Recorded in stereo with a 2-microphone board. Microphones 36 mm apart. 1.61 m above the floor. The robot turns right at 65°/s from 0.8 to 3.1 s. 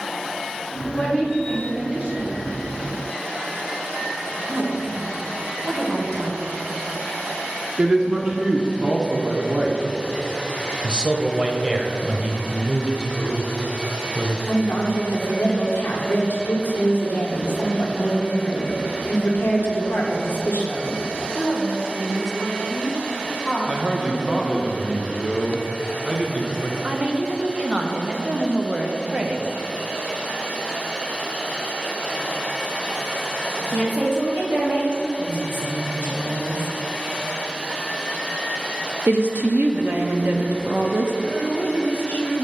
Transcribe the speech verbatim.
What made you think of an initiative? Oh, what a lifetime. It is much used also by white. He saw the white hair when he moved to Peru. I'm not going to political cat lives six days a day in somewhat low and prepared to depart with the Swiss road. I hardly thought of it, though. I didn't expect. I mean, you can look in on him and tell him a word of praise. Can I say something, Jeremy? It is to you that I am indebted for all this.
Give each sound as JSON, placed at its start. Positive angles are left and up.
{"t": 1.0, "sound": "a woman speaking", "azimuth_deg": 140, "distance_m": 1.9}
{"t": 4.5, "sound": "a woman speaking", "side_deg": -60, "distance_m": 1.3}
{"t": 7.8, "sound": "a woman speaking", "side_deg": -30, "distance_m": 0.8}
{"t": 10.8, "sound": "a man speaking", "side_deg": -25, "distance_m": 0.9}
{"t": 14.5, "sound": "a woman speaking", "side_deg": 75, "distance_m": 1.4}
{"t": 21.3, "sound": "a woman speaking", "side_deg": 0, "distance_m": 1.2}
{"t": 23.7, "sound": "a man speaking", "side_deg": -25, "distance_m": 0.8}
{"t": 26.8, "sound": "a woman speaking", "side_deg": -35, "distance_m": 0.8}
{"t": 33.6, "sound": "a woman speaking", "side_deg": -75, "distance_m": 2.5}
{"t": 39.1, "sound": "a woman speaking", "side_deg": -70, "distance_m": 0.7}
{"t": 41.2, "sound": "a woman speaking", "side_deg": 55, "distance_m": 1.2}